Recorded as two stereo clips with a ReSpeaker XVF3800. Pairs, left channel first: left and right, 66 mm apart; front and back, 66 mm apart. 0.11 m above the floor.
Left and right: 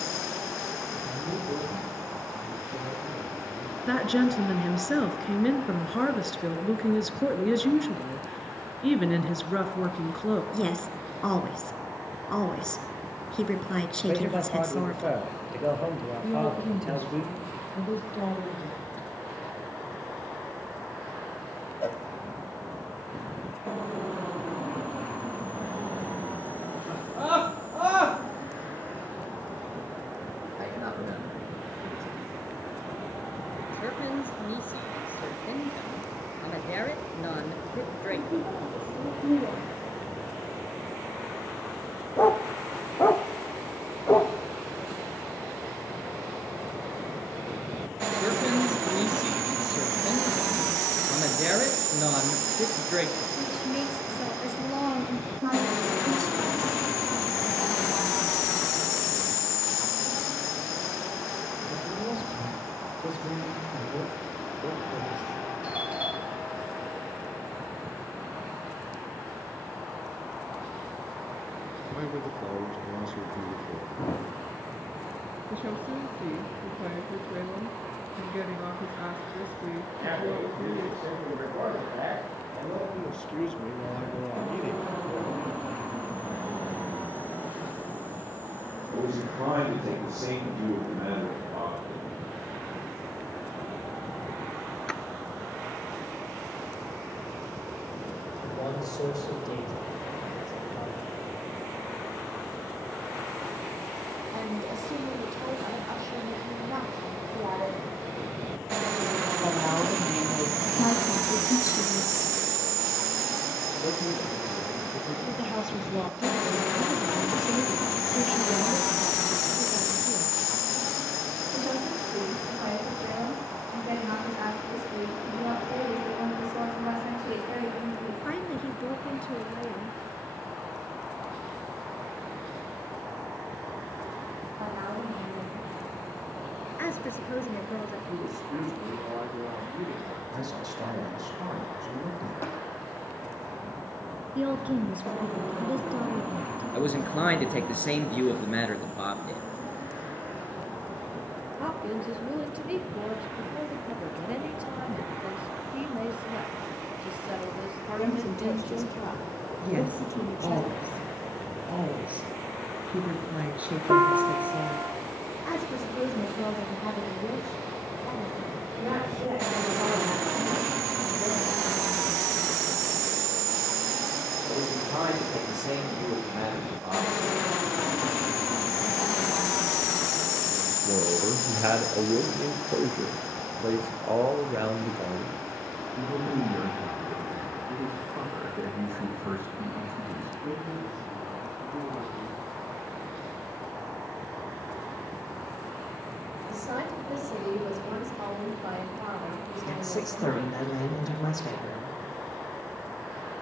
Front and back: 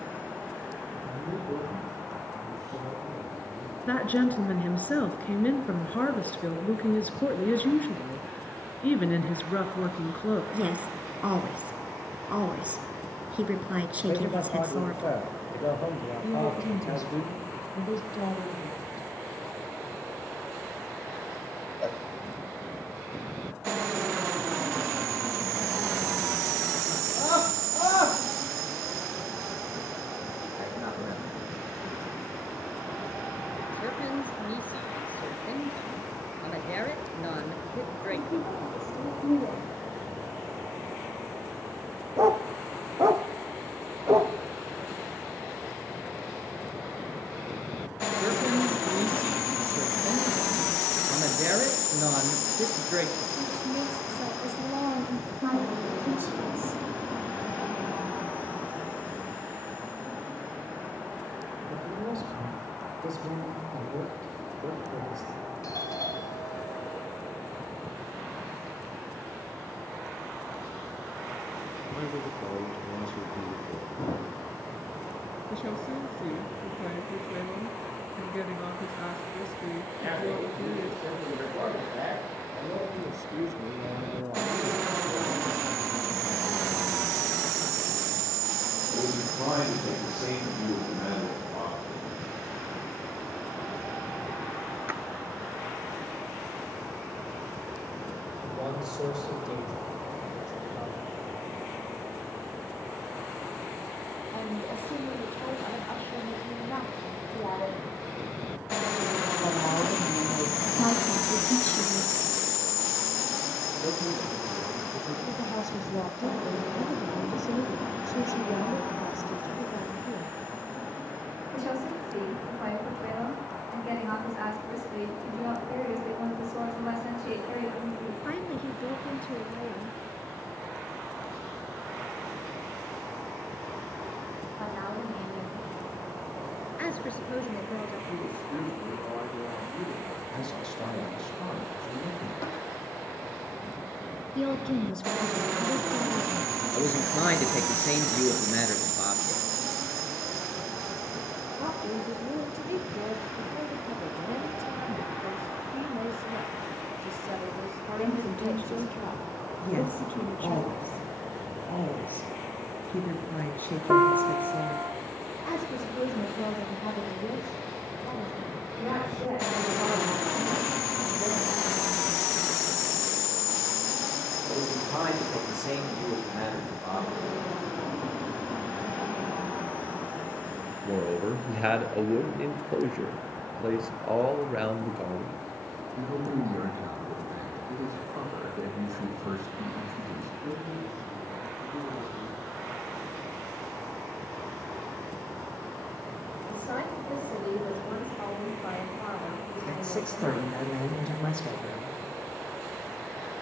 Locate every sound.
1.0 s a man speaking: 80° right, 6 m
3.9 s a woman speaking: straight ahead, 1.2 m
10.5 s a woman speaking: 155° left, 1.1 m
14.1 s a man speaking: 10° right, 1.8 m
16.2 s a woman speaking: 30° left, 4 m
21.8 s a cowbell: 65° left, 0.5 m
26.9 s a scream: 20° right, 4 m
30.6 s a man speaking: 130° right, 5.5 m
33.7 s a man speaking: 50° left, 1.5 m
38.1 s a woman speaking: 25° right, 4 m
42.2 s a dog barking: 145° left, 1.7 m
48.1 s a man speaking: 155° right, 1.9 m
53.4 s a woman speaking: 175° right, 1.8 m
55.4 s a woman speaking: 125° right, 5 m
61.7 s a man speaking: 160° right, 4 m
65.6 s a doorbell: 20° right, 4 m
71.9 s a man speaking: 35° right, 1.4 m
74.0 s a thud: 50° left, 4 m
75.5 s a woman speaking: 60° right, 1.3 m
80.0 s a man speaking: 110° right, 8.5 m
82.9 s a man speaking: 165° left, 2.5 m
88.9 s a man speaking: 110° right, 9.5 m
94.9 s a splash: 160° left, 0.5 m
98.4 s a man speaking: 100° left, 6 m
104.3 s a woman speaking: 60° right, 3 m
109.4 s a woman speaking: 5° right, 2.5 m
110.8 s a woman speaking: 65° left, 2.5 m
113.8 s a man speaking: 55° left, 5 m
115.2 s a woman speaking: 10° right, 2 m
121.5 s a woman speaking: 95° right, 8.5 m
128.2 s a woman speaking: 40° left, 1.1 m
134.6 s a woman speaking: 85° right, 9 m
136.8 s a woman speaking: 55° left, 1.5 m
138.1 s a man speaking: 70° right, 6 m
140.3 s a man speaking: 80° right, 5.5 m
142.4 s tapping: 40° left, 4.5 m
144.3 s a woman speaking: 65° right, 1.2 m
146.7 s a man speaking: 40° left, 1.2 m
151.6 s a woman speaking: 155° right, 1.7 m
158.0 s a woman speaking: 60° left, 3 m
159.6 s a woman speaking: 35° right, 1.9 m
163.9 s a piano: 115° right, 3 m
165.4 s a woman speaking: 25° left, 4 m
168.8 s a woman speaking: 105° right, 6.5 m
174.5 s a man speaking: 100° right, 8 m
180.8 s a man speaking: 105° right, 1.6 m
186.0 s a man speaking: 140° right, 4.5 m
190.4 s a man speaking: 90° right, 9 m
196.5 s a woman speaking: 70° right, 7.5 m
199.7 s a man speaking: 75° left, 4.5 m